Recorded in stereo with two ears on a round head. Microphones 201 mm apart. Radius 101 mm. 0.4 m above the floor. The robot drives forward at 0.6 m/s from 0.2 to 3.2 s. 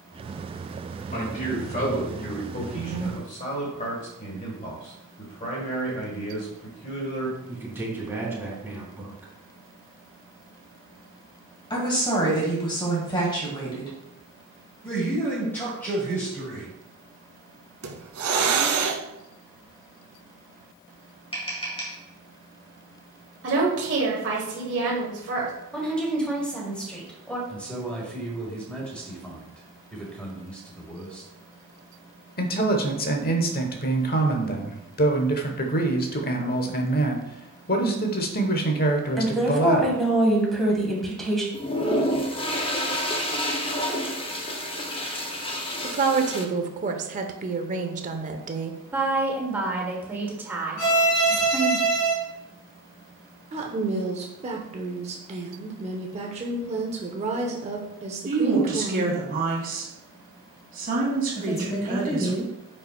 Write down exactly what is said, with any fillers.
My dear fellow, your cohesion of solid parts and impulse, the primary ideas, peculiar. You can take your badge back now, Book. I was sorry that he was so infatuated. The healing touch of history. I don't care if I see the animals for one hundred twenty-seventh Street, or... And so I fear will His Majesty find, if it comes to the worst. Intelligence and instinct being common then, though in different degrees to animals and man, what is the distinguishing characteristic of the latter? And therefore I know I incur the imputation. The flower table, of course, had to be arranged on that day. By and by they played tag. Just plain. Cotton mills, factories, and manufacturing plants would rise up as the green corn. To scare the mice. Simon's creature cut his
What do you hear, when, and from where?
1.1 s a man speaking: 35° left (ahead or behind), 3.5 m; by 2.4 s 40° left (ahead or behind), 3 m
2.5 s a man speaking: 40° left (ahead or behind), 1.7 m; by 7.4 s 35° left (ahead or behind), 1.9 m
7.5 s a man speaking: 10° right (ahead or behind), 3 m
11.7 s a woman speaking: 20° left (ahead or behind), 1.9 m
14.8 s a man speaking: 10° left (ahead or behind), 3 m
17.8 s a hiss: 70° right (ahead or behind), 1.2 m
21.3 s tapping: 25° left (ahead or behind), 1.9 m
23.4 s a woman speaking: 55° right (ahead or behind), 1.7 m
25.7 s a woman speaking: 5° left (ahead or behind), 2 m
27.5 s a man speaking: 5° left (ahead or behind), 2 m
32.4 s a man speaking: 45° left (ahead or behind), 1.0 m
39.2 s a woman speaking: centre (ahead or behind), 2.5 m
41.5 s a toilet flushing: 25° left (ahead or behind), 0.8 m
45.8 s a woman speaking: 35° right (ahead or behind), 0.9 m
48.9 s a woman speaking: 10° right (ahead or behind), 1.5 m
50.8 s a violin: 70° left (ahead or behind), 3 m
53.5 s a woman speaking: 30° right (ahead or behind), 0.9 m
58.2 s a woman speaking: 40° right (ahead or behind), 2.5 m
61.4 s a woman speaking: 15° left (ahead or behind), 2.5 m